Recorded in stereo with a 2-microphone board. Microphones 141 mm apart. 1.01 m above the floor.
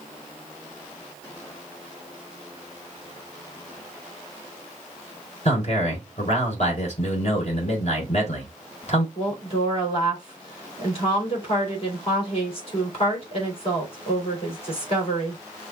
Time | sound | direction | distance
5.5 | a man speaking | 50° left (ahead or behind) | 3.5 m
9.2 | a woman speaking | 45° left (ahead or behind) | 3.5 m